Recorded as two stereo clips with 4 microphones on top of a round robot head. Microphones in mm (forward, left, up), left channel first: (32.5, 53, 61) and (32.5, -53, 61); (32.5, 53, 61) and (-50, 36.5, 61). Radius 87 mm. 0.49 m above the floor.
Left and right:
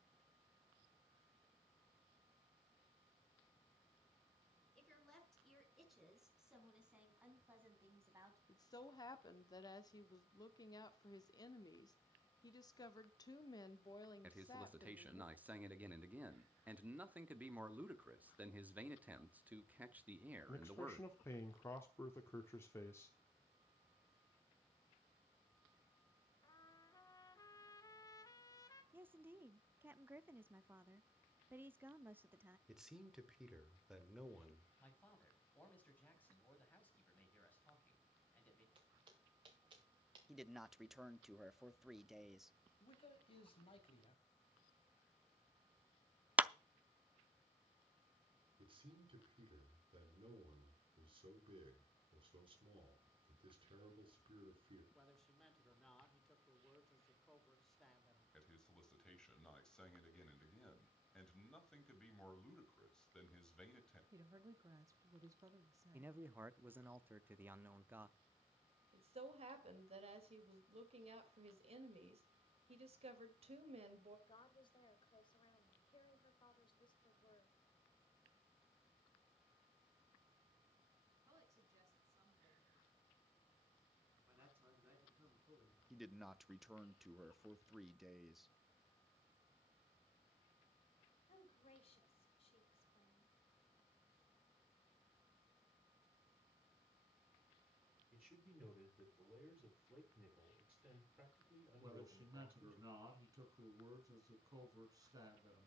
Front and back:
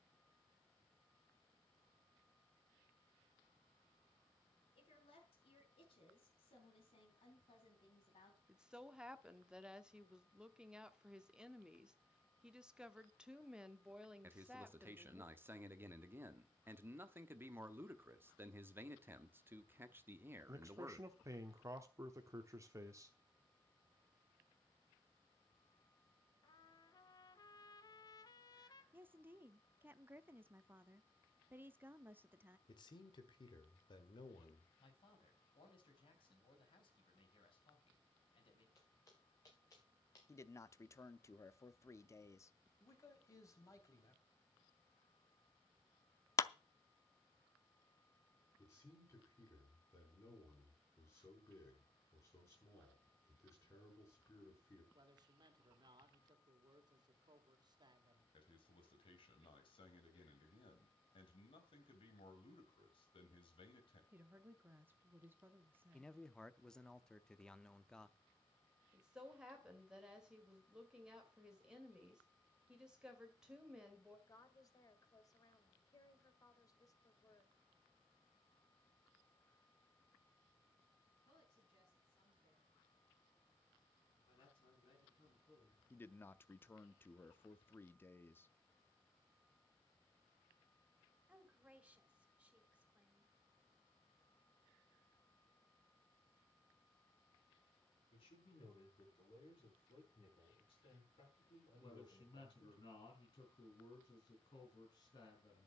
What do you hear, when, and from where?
4.8 s a woman speaking: 5° left, 5.5 m; by 8.4 s 30° right, 3 m
8.5 s a woman speaking: 115° left, 1.2 m
14.2 s a man speaking: 145° right, 1.1 m
20.5 s a man speaking: 150° left, 1.1 m
26.4 s a trumpet: 40° left, 1.3 m
28.9 s a woman speaking: 135° right, 0.8 m
32.7 s a man speaking: 5° right, 1.5 m
34.8 s a man speaking: 15° left, 4 m
38.8 s footsteps: 50° right, 4 m
40.3 s a man speaking: 5° right, 0.8 m
42.8 s a man speaking: 60° left, 3.5 m
46.4 s a clap: 20° right, 0.6 m
48.6 s a man speaking: 50° right, 6 m
54.9 s a man speaking: 175° left, 2.5 m
58.3 s a man speaking: 5° left, 3 m
64.1 s a woman speaking: 120° right, 0.8 m
65.9 s a man speaking: 60° right, 0.7 m
68.9 s a woman speaking: 90° right, 2.5 m
74.3 s a woman speaking: 50° left, 2 m
81.2 s a woman speaking: 30° right, 8 m
84.3 s a man speaking: 20° right, 4.5 m
85.9 s a man speaking: 5° right, 0.7 m
91.3 s a woman speaking: 115° left, 2.5 m
98.1 s a man speaking: 15° right, 8.5 m
101.8 s a man speaking: 35° right, 4.5 m